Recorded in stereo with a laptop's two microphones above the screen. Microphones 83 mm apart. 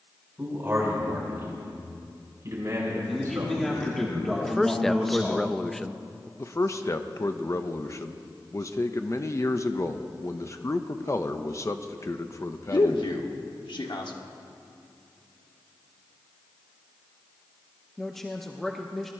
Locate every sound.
0.4 s a man speaking: 25° right (ahead or behind), 8 m; by 4.1 s 40° right (ahead or behind), 10.5 m
3.1 s a man speaking: 5° left (ahead or behind), 2.5 m
4.4 s a man speaking: 5° left (ahead or behind), 0.7 m
6.4 s a man speaking: 35° left (ahead or behind), 0.7 m
12.7 s a man speaking: 70° left (ahead or behind), 1.9 m
18.0 s a woman speaking: 5° left (ahead or behind), 1.0 m